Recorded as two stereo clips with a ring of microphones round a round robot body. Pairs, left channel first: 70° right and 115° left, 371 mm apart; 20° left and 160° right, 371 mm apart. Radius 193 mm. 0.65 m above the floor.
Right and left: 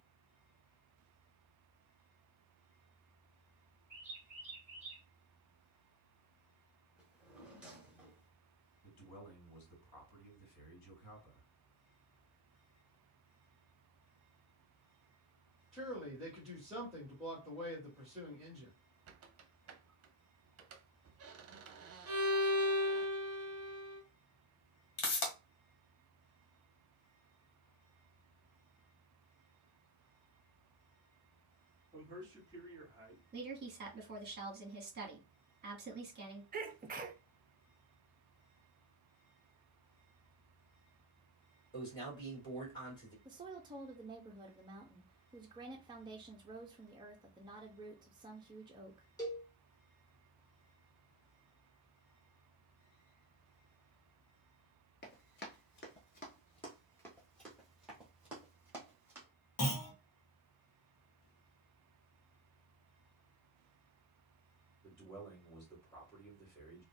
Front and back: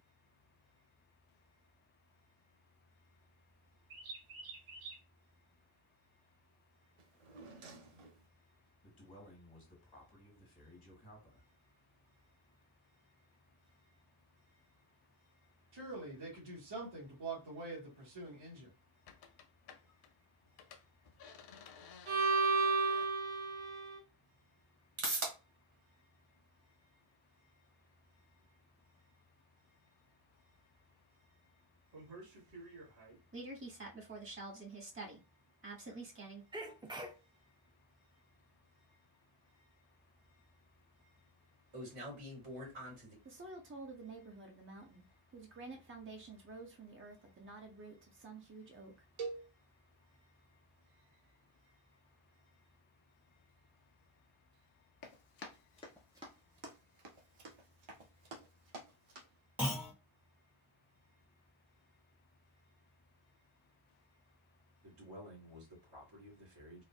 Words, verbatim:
The dwelling was the property of the fairy Jocapa. Surely they could do something to block the way of the pursuing engine. From her superior height. Later he sat before the shelves in his study, absently scanning It was now being bored onto the... The soil told of the neighborhood of the mountain, whose granite foundations rose from the earth like the knotted roots of some huge oak. The dwelling was the property of the fairy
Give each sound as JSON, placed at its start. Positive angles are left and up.
{"t": 3.9, "sound": "a bird", "azimuth_deg": -175, "distance_m": 1.7}
{"t": 7.0, "sound": "a drawer", "azimuth_deg": -160, "distance_m": 1.0}
{"t": 8.8, "sound": "a man speaking", "azimuth_deg": -45, "distance_m": 1.8}
{"t": 15.7, "sound": "a man speaking", "azimuth_deg": -160, "distance_m": 1.9}
{"t": 19.1, "sound": "a squeak", "azimuth_deg": 60, "distance_m": 0.7}
{"t": 22.1, "sound": "a violin", "azimuth_deg": -165, "distance_m": 1.7}
{"t": 25.0, "sound": "a pop", "azimuth_deg": -100, "distance_m": 1.5}
{"t": 31.9, "sound": "a man speaking", "azimuth_deg": -170, "distance_m": 2.5}
{"t": 33.3, "sound": "a woman speaking", "azimuth_deg": 165, "distance_m": 1.5}
{"t": 36.5, "sound": "a sneeze", "azimuth_deg": 140, "distance_m": 0.7}
{"t": 41.7, "sound": "a man speaking", "azimuth_deg": -145, "distance_m": 2.5}
{"t": 43.2, "sound": "a woman speaking", "azimuth_deg": 180, "distance_m": 0.7}
{"t": 49.2, "sound": "a cowbell", "azimuth_deg": -150, "distance_m": 1.0}
{"t": 55.0, "sound": "running footsteps", "azimuth_deg": -5, "distance_m": 1.0}
{"t": 59.6, "sound": "a clunk", "azimuth_deg": -70, "distance_m": 1.5}
{"t": 64.8, "sound": "a man speaking", "azimuth_deg": -145, "distance_m": 2.5}